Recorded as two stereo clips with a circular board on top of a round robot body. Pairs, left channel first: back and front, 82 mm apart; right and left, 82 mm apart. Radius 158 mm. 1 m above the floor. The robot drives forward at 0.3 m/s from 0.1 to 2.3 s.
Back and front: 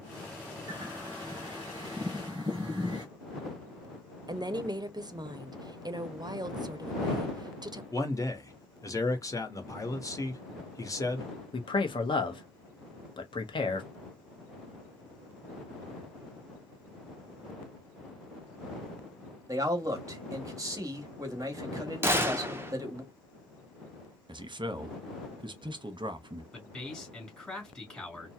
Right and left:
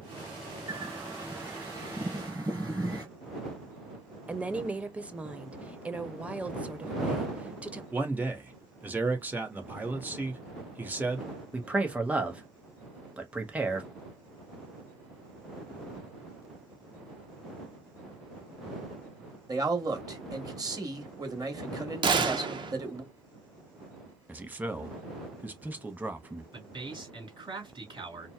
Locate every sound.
0.7 s a bird: 30° left, 1.9 m; by 3.0 s 40° left, 1.5 m
4.3 s a woman speaking: 15° left, 0.6 m
7.9 s a man speaking: 150° left, 1.1 m
11.5 s a man speaking: 165° left, 0.8 m
19.5 s a man speaking: 50° left, 1.1 m
22.0 s a gunshot: 65° left, 0.5 m
24.3 s a man speaking: 20° left, 0.8 m
26.5 s a man speaking: 100° left, 1.9 m